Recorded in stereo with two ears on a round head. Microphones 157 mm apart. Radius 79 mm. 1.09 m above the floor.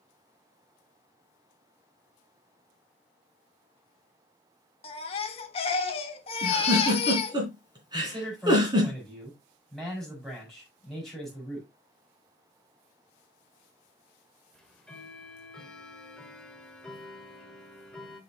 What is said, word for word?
Considered from this point of view, man is the branch, nature is the root.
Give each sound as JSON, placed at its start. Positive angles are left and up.
{"t": 4.8, "sound": "a baby crying", "side_deg": 35, "distance_m": 1.1}
{"t": 6.4, "sound": "a giggle", "side_deg": -25, "distance_m": 3.0}
{"t": 7.9, "sound": "a man speaking", "side_deg": 0, "distance_m": 4.0}
{"t": 14.5, "sound": "ticking", "side_deg": 5, "distance_m": 1.5}